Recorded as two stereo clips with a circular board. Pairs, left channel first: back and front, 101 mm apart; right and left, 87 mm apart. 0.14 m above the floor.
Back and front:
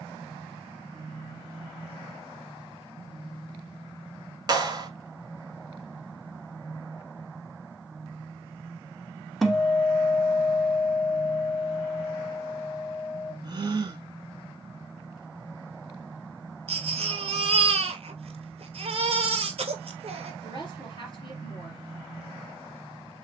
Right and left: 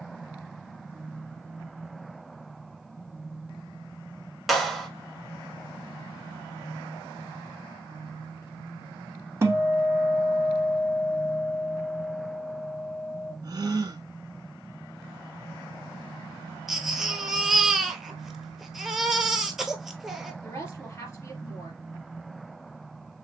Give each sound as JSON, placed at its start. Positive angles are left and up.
{"t": 4.5, "sound": "a clap", "azimuth_deg": 0, "distance_m": 1.5}
{"t": 9.4, "sound": "a guitar", "azimuth_deg": 95, "distance_m": 1.0}
{"t": 13.4, "sound": "a gasp", "azimuth_deg": 45, "distance_m": 0.6}
{"t": 16.7, "sound": "a baby crying", "azimuth_deg": 5, "distance_m": 1.0}
{"t": 20.4, "sound": "a woman speaking", "azimuth_deg": -145, "distance_m": 3.0}